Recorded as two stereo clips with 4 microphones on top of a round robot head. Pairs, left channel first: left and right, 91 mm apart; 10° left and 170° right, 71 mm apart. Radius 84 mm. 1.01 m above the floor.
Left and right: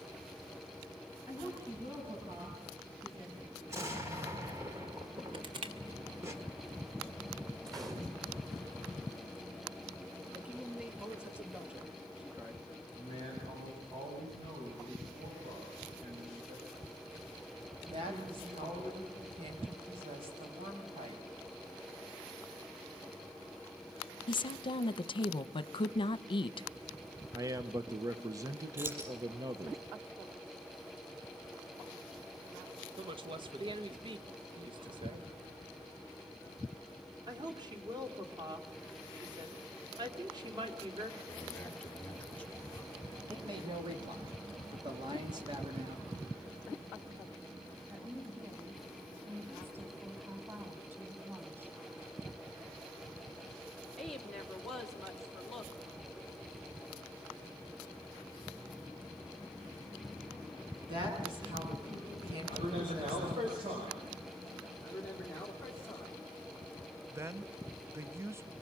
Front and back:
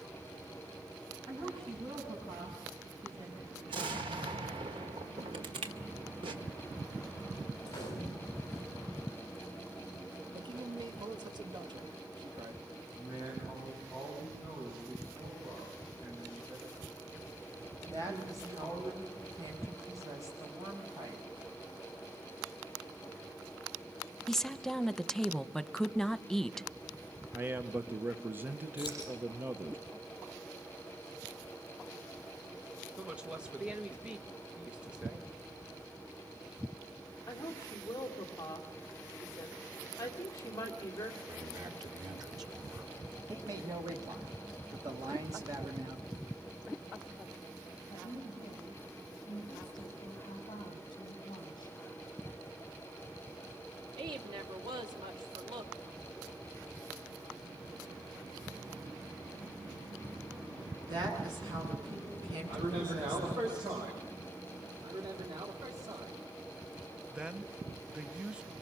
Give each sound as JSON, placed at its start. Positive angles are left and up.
{"t": 1.3, "sound": "a woman speaking", "azimuth_deg": -155, "distance_m": 7.0}
{"t": 3.7, "sound": "an explosion", "azimuth_deg": -155, "distance_m": 1.4}
{"t": 5.3, "sound": "crushing", "azimuth_deg": -140, "distance_m": 0.6}
{"t": 7.6, "sound": "a gunshot", "azimuth_deg": -45, "distance_m": 4.0}
{"t": 10.3, "sound": "a man speaking", "azimuth_deg": -170, "distance_m": 1.9}
{"t": 12.9, "sound": "a man speaking", "azimuth_deg": -100, "distance_m": 7.0}
{"t": 17.9, "sound": "a woman speaking", "azimuth_deg": -115, "distance_m": 5.0}
{"t": 24.3, "sound": "a woman speaking", "azimuth_deg": 95, "distance_m": 0.9}
{"t": 27.3, "sound": "a man speaking", "azimuth_deg": -120, "distance_m": 1.0}
{"t": 28.8, "sound": "scissors", "azimuth_deg": -25, "distance_m": 7.0}
{"t": 33.0, "sound": "a woman speaking", "azimuth_deg": -95, "distance_m": 1.4}
{"t": 37.3, "sound": "a woman speaking", "azimuth_deg": -50, "distance_m": 2.5}
{"t": 41.2, "sound": "a man speaking", "azimuth_deg": 170, "distance_m": 3.5}
{"t": 43.3, "sound": "a man speaking", "azimuth_deg": -130, "distance_m": 2.5}
{"t": 47.9, "sound": "a woman speaking", "azimuth_deg": -25, "distance_m": 6.5}
{"t": 54.0, "sound": "a woman speaking", "azimuth_deg": 180, "distance_m": 2.5}
{"t": 60.9, "sound": "a woman speaking", "azimuth_deg": -135, "distance_m": 9.0}
{"t": 62.5, "sound": "a man speaking", "azimuth_deg": -130, "distance_m": 6.0}
{"t": 64.8, "sound": "a man speaking", "azimuth_deg": 170, "distance_m": 2.0}
{"t": 67.1, "sound": "a man speaking", "azimuth_deg": -105, "distance_m": 0.8}